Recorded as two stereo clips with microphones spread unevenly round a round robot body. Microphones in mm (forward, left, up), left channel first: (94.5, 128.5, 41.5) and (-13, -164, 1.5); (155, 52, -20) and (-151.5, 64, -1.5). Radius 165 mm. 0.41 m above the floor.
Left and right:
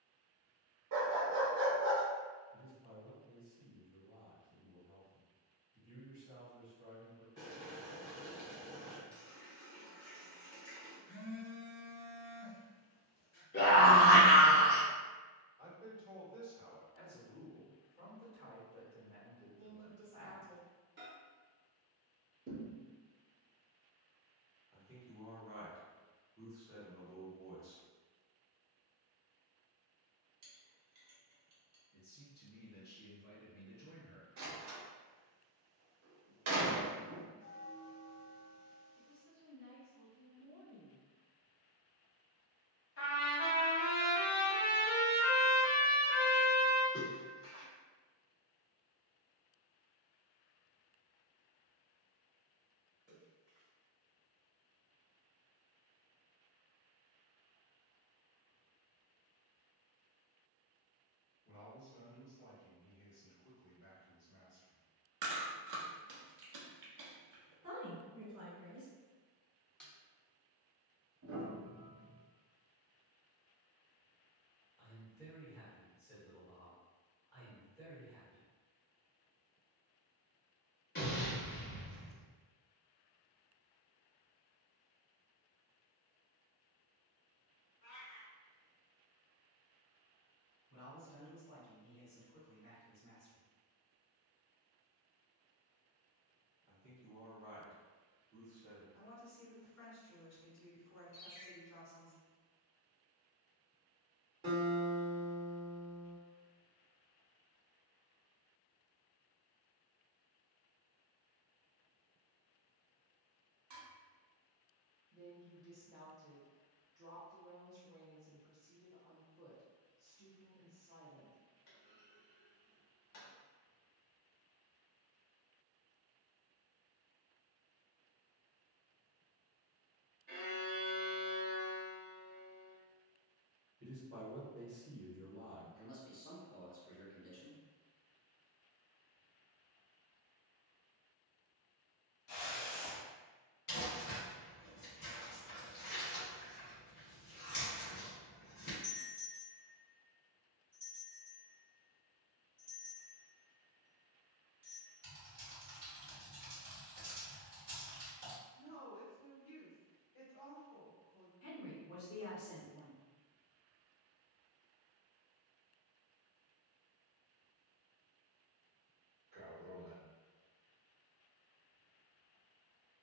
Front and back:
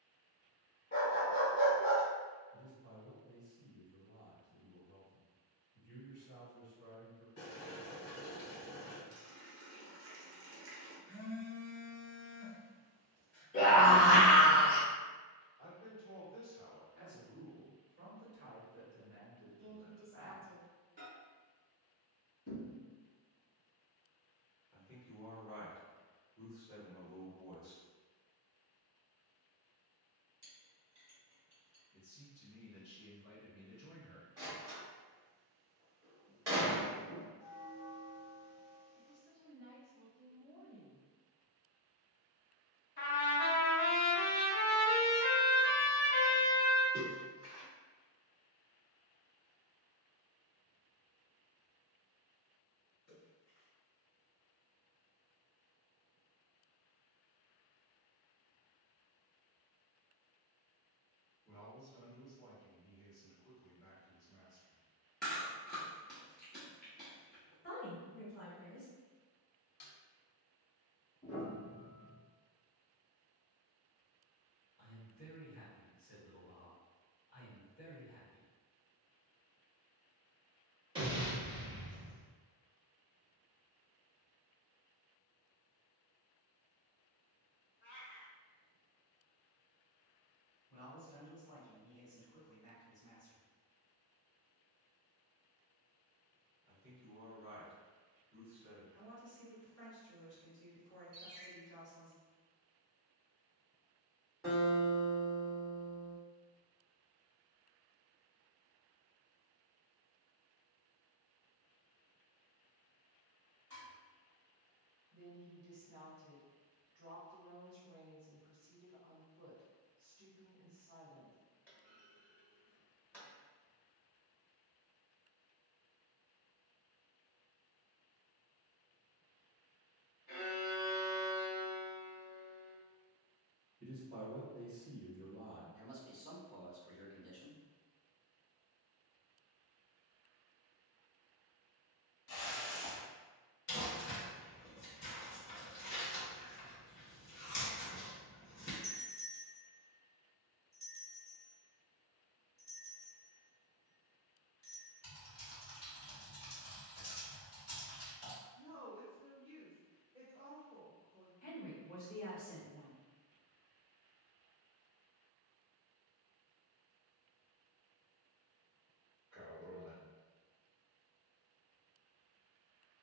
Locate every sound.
0.9 s a dog barking: 65° right, 0.6 m; by 2.0 s 55° right, 1.2 m
2.5 s a man speaking: 50° right, 1.8 m
7.4 s boiling: 10° right, 1.1 m
9.1 s a running tap: 165° left, 0.6 m
11.1 s a phone buzzing: 80° left, 0.8 m
13.5 s a scream: 25° left, 1.0 m
15.6 s a man speaking: 55° right, 1.7 m
16.9 s a man speaking: 140° left, 1.1 m
19.5 s a woman speaking: 100° right, 1.8 m
21.0 s a microwave: 125° right, 0.7 m
22.5 s a thud: 45° right, 1.1 m
24.7 s a man speaking: 120° right, 0.9 m
30.4 s a clink: 125° right, 1.2 m
31.9 s a man speaking: 15° left, 1.1 m
34.4 s a door slam: 100° right, 0.8 m
37.4 s a bell: 15° left, 1.0 m
39.0 s a woman speaking: 100° left, 0.8 m
43.0 s a trumpet: 35° left, 1.3 m
46.9 s a splash: 170° left, 1.4 m
53.1 s a splash: 45° right, 1.7 m
61.5 s a man speaking: 55° left, 1.0 m
65.2 s chewing: 90° right, 0.9 m
67.6 s a woman speaking: 45° right, 1.8 m
69.8 s a snare drum: 15° right, 0.7 m
71.2 s a piano: 70° right, 0.9 m
74.8 s a man speaking: 15° right, 1.3 m
81.0 s an explosion: 110° left, 1.2 m
87.8 s a cat meowing: 45° left, 0.8 m
90.7 s a man speaking: 70° left, 1.5 m
96.7 s a man speaking: 165° right, 1.1 m
98.9 s a woman speaking: 65° left, 1.6 m
101.1 s a ringtone: 145° left, 0.7 m
104.4 s a guitar: 90° right, 1.5 m
113.7 s dishes clattering: 100° right, 1.0 m
115.1 s a woman speaking: 175° right, 1.0 m
121.7 s a clunk: 80° left, 0.9 m
130.3 s a violin: 60° right, 1.1 m
133.8 s a man speaking: 130° right, 1.0 m
135.7 s a man speaking: 25° left, 0.8 m
142.3 s a whoosh: 30° left, 0.9 m
143.7 s crumpling: 20° left, 1.4 m
148.8 s a doorbell: 55° right, 1.7 m
155.0 s typing on a keyboard: 100° right, 1.5 m
158.6 s a woman speaking: 110° left, 1.0 m
161.4 s a woman speaking: 45° left, 1.0 m
169.3 s a man speaking: 95° right, 1.5 m